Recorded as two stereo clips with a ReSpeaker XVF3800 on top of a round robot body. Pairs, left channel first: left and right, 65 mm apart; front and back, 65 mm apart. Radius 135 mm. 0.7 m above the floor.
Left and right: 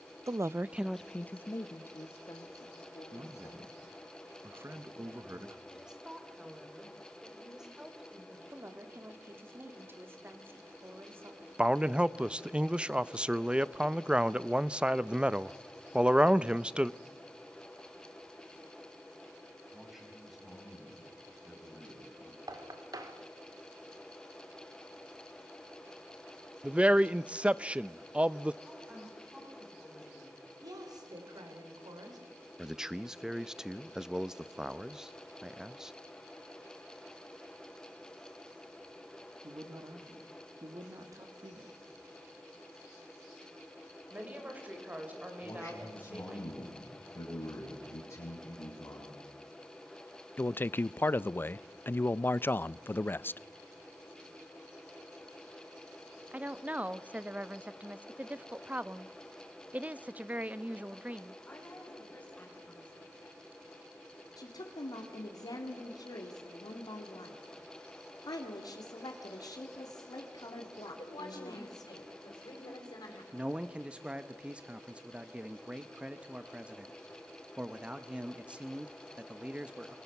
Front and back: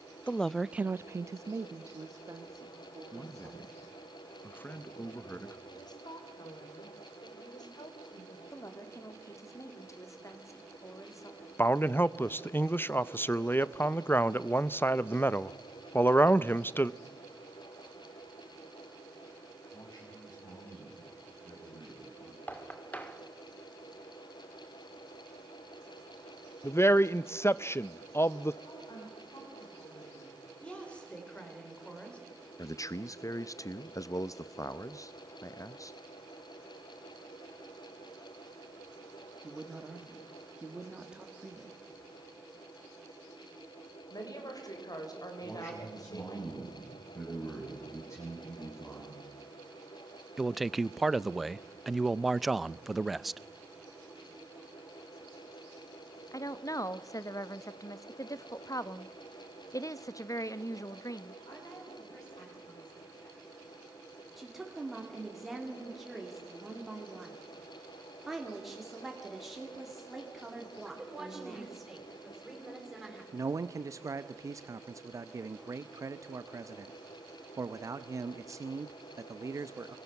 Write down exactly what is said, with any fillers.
The lover cannot paint his maiden who is fancying for One day, summer. a friend overheard a He is thoughtful and wistful. He is helpful and The lover attentive. cannot paint his maiden to his fancy, poor and summer. Bound and helpless, the English officer lay upon the ground at one side of the meadow, while around him stood watching his longingly at the window above. The very inception of the Yes, they cried in a chorus. Are the trees fairies too, as well as the flowers? I asked. He would not argue. He would not talk freely. Many of our streetcars are made out of the same material. February eighteen eighty-five. It will take you part of the way, and you will march on for the rest. I don't know, said the Reverend Septimus. It's a difficult problem. It is such a very unusual dream. Argyle put her spectacles on. She took them up and examined them curiously, one by one. Finally, she selected a shapeless, slate-colored block from the landscape. For three minutes and a half. No one can describe the peace conference without giving great credit to our president. For without him, it seemed that the leaders were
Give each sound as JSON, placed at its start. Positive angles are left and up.
{"t": 0.3, "sound": "a woman speaking", "azimuth_deg": -70, "distance_m": 0.6}
{"t": 3.1, "sound": "a man speaking", "azimuth_deg": -50, "distance_m": 1.4}
{"t": 5.7, "sound": "a woman speaking", "azimuth_deg": -10, "distance_m": 3.0}
{"t": 8.5, "sound": "a woman speaking", "azimuth_deg": -35, "distance_m": 2.5}
{"t": 11.6, "sound": "a man speaking", "azimuth_deg": -25, "distance_m": 0.7}
{"t": 19.7, "sound": "a man speaking", "azimuth_deg": -5, "distance_m": 6.5}
{"t": 22.5, "sound": "knocking", "azimuth_deg": -65, "distance_m": 2.0}
{"t": 26.6, "sound": "a man speaking", "azimuth_deg": -25, "distance_m": 0.5}
{"t": 28.6, "sound": "a woman speaking", "azimuth_deg": -10, "distance_m": 7.0}
{"t": 30.6, "sound": "a woman speaking", "azimuth_deg": -75, "distance_m": 4.0}
{"t": 32.6, "sound": "a man speaking", "azimuth_deg": -10, "distance_m": 0.7}
{"t": 39.4, "sound": "a man speaking", "azimuth_deg": -105, "distance_m": 1.9}
{"t": 44.1, "sound": "a woman speaking", "azimuth_deg": -25, "distance_m": 4.5}
{"t": 45.4, "sound": "a man speaking", "azimuth_deg": 45, "distance_m": 8.0}
{"t": 50.4, "sound": "a man speaking", "azimuth_deg": 90, "distance_m": 0.5}
{"t": 56.3, "sound": "a woman speaking", "azimuth_deg": -25, "distance_m": 0.9}
{"t": 61.5, "sound": "a woman speaking", "azimuth_deg": 20, "distance_m": 8.5}
{"t": 64.4, "sound": "a woman speaking", "azimuth_deg": 90, "distance_m": 2.5}
{"t": 70.8, "sound": "a woman speaking", "azimuth_deg": 90, "distance_m": 5.5}
{"t": 73.3, "sound": "a man speaking", "azimuth_deg": -160, "distance_m": 0.8}